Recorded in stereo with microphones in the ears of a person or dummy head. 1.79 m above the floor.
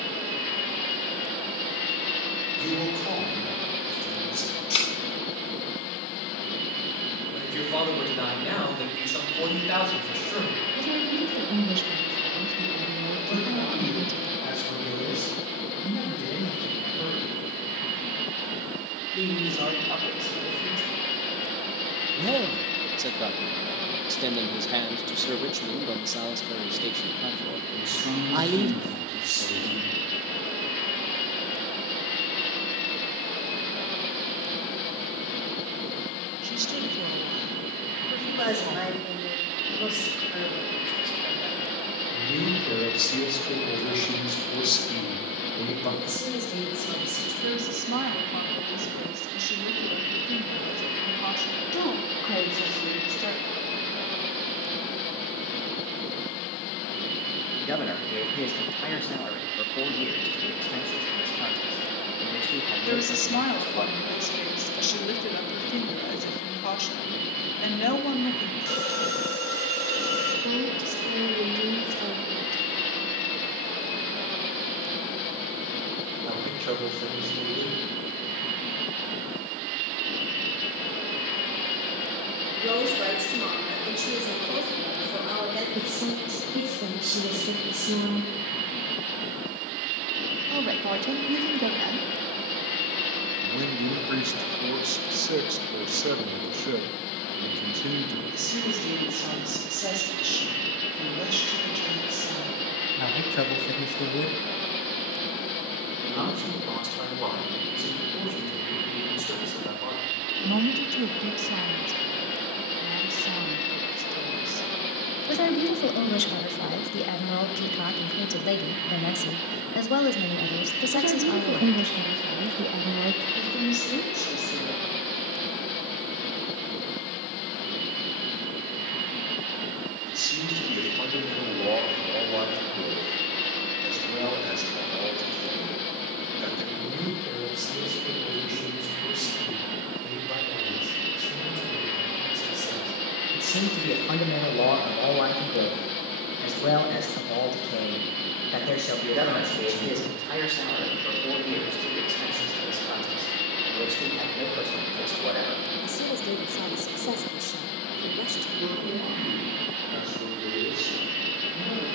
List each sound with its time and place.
2.6 s a man speaking: 5° left (ahead or behind), 5.5 m
4.7 s a thud: 30° left (ahead or behind), 3 m
7.3 s a man speaking: 10° left (ahead or behind), 7.5 m
10.8 s a woman speaking: 55° right (ahead or behind), 1.8 m
13.3 s a man speaking: 20° left (ahead or behind), 7.5 m
19.1 s a woman speaking: 25° right (ahead or behind), 3.5 m
22.1 s a man speaking: 20° right (ahead or behind), 0.7 m
27.7 s a man speaking: 60° right (ahead or behind), 2.5 m
36.4 s a woman speaking: 45° right (ahead or behind), 1.6 m
38.3 s a woman speaking: 5° right (ahead or behind), 4 m
42.1 s a man speaking: 30° left (ahead or behind), 2.5 m
46.0 s a woman speaking: 5° left (ahead or behind), 7.5 m
47.4 s a woman speaking: 60° right (ahead or behind), 2.5 m
51.7 s a woman speaking: 15° left (ahead or behind), 2.5 m
57.6 s a man speaking: 5° left (ahead or behind), 1.1 m
62.9 s a woman speaking: 45° left (ahead or behind), 1.4 m
68.6 s a phone ringing: 40° left (ahead or behind), 7.5 m
70.4 s a woman speaking: 50° right (ahead or behind), 1.7 m
76.2 s a man speaking: 35° right (ahead or behind), 4 m
82.6 s a woman speaking: 30° right (ahead or behind), 7 m
85.8 s a woman speaking: 40° right (ahead or behind), 3 m
90.5 s a woman speaking: 45° right (ahead or behind), 0.8 m
93.4 s a man speaking: 80° right, 1.1 m
98.3 s a woman speaking: 30° right (ahead or behind), 4 m
103.0 s a man speaking: 65° left (ahead or behind), 0.9 m
106.0 s a man speaking: 10° right (ahead or behind), 6.5 m
110.4 s a woman speaking: 60° right (ahead or behind), 0.5 m
115.3 s a woman speaking: 70° left (ahead or behind), 0.8 m
120.9 s a woman speaking: 80° right, 0.7 m
123.3 s a woman speaking: 20° left (ahead or behind), 3.5 m
130.1 s a man speaking: 30° right (ahead or behind), 3.5 m
136.8 s a man speaking: centre (ahead or behind), 5.5 m
143.3 s a man speaking: 55° left (ahead or behind), 1.3 m
149.1 s a man speaking: 20° right (ahead or behind), 6.5 m
155.8 s a woman speaking: 70° left (ahead or behind), 0.6 m
158.6 s a man speaking: 30° right (ahead or behind), 4.5 m